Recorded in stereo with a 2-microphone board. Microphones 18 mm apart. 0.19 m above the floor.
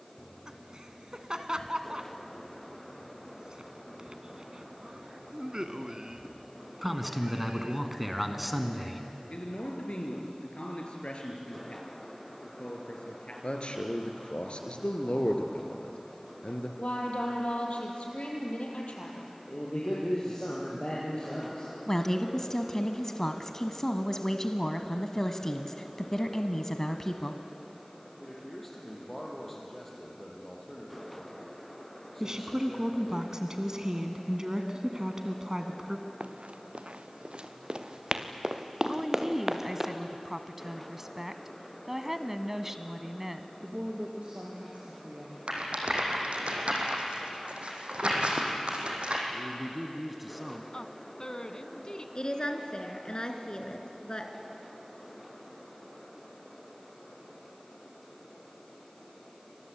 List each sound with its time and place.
0.2 s laughter: 40° right (ahead or behind), 1.6 m
6.8 s a man speaking: 5° right (ahead or behind), 2 m
9.3 s a man speaking: 60° left (ahead or behind), 4 m
13.4 s a man speaking: 65° left (ahead or behind), 3 m
16.8 s a woman speaking: 75° left (ahead or behind), 5.5 m
19.5 s a man speaking: 45° left (ahead or behind), 6 m
21.9 s a woman speaking: 25° left (ahead or behind), 1.3 m
28.2 s a man speaking: 15° left (ahead or behind), 6.5 m
32.2 s a woman speaking: 35° right (ahead or behind), 1.4 m
36.2 s running footsteps: 85° right, 1.7 m; by 39.9 s 20° right (ahead or behind), 3.5 m
38.9 s a woman speaking: 20° right (ahead or behind), 1.4 m
43.6 s a woman speaking: 75° right (ahead or behind), 4 m
45.5 s a rattle: 70° right (ahead or behind), 4 m
49.3 s a man speaking: 5° right (ahead or behind), 1.4 m
50.7 s a woman speaking: 35° left (ahead or behind), 1.5 m
52.1 s a woman speaking: 45° left (ahead or behind), 3 m